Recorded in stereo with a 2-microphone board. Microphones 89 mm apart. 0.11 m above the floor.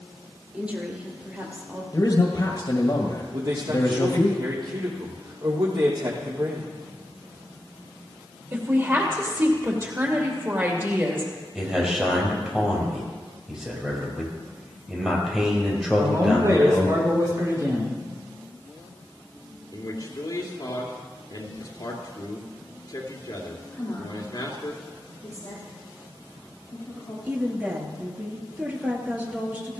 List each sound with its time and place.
0.5 s a woman speaking: 15° right (ahead or behind), 3.5 m
1.9 s a man speaking: 45° left (ahead or behind), 1.9 m
3.3 s a man speaking: 55° right (ahead or behind), 4 m
8.5 s a woman speaking: 25° right (ahead or behind), 3 m
11.6 s a man speaking: 5° right (ahead or behind), 4 m
16.0 s a man speaking: 35° right (ahead or behind), 5 m
19.7 s a man speaking: 45° left (ahead or behind), 2 m
23.7 s a woman speaking: 35° left (ahead or behind), 4 m
27.3 s a woman speaking: 20° right (ahead or behind), 2 m